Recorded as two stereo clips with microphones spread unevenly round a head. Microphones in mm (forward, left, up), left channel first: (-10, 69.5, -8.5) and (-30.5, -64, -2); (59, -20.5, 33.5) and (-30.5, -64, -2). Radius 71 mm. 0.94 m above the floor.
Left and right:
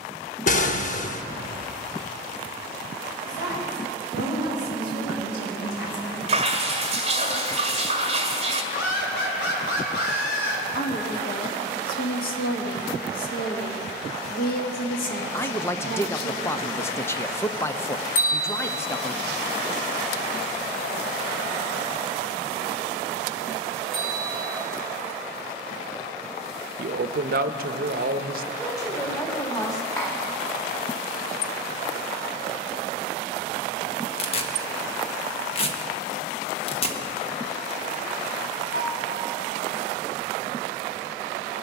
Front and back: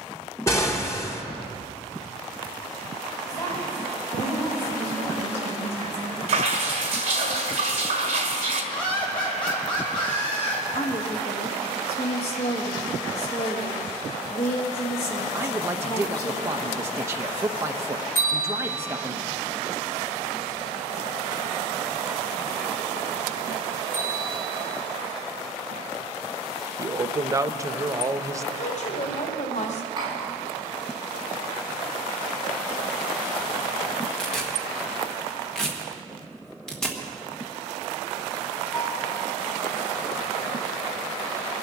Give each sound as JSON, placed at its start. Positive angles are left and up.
{"t": 0.5, "sound": "an explosion", "azimuth_deg": 70, "distance_m": 0.7}
{"t": 3.2, "sound": "a woman speaking", "azimuth_deg": 75, "distance_m": 5.5}
{"t": 6.3, "sound": "dripping", "azimuth_deg": -145, "distance_m": 1.7}
{"t": 8.7, "sound": "laughter", "azimuth_deg": 85, "distance_m": 3.5}
{"t": 10.7, "sound": "a woman speaking", "azimuth_deg": 65, "distance_m": 1.6}
{"t": 15.3, "sound": "a man speaking", "azimuth_deg": 150, "distance_m": 0.6}
{"t": 18.1, "sound": "a bell", "azimuth_deg": 100, "distance_m": 3.0}
{"t": 23.9, "sound": "a bell", "azimuth_deg": 130, "distance_m": 3.5}
{"t": 26.8, "sound": "a man speaking", "azimuth_deg": -110, "distance_m": 0.8}
{"t": 28.6, "sound": "a woman speaking", "azimuth_deg": 15, "distance_m": 1.6}
{"t": 30.0, "sound": "tapping", "azimuth_deg": 150, "distance_m": 5.0}
{"t": 34.2, "sound": "tearing paper", "azimuth_deg": 120, "distance_m": 1.1}
{"t": 38.7, "sound": "a piano", "azimuth_deg": 115, "distance_m": 4.0}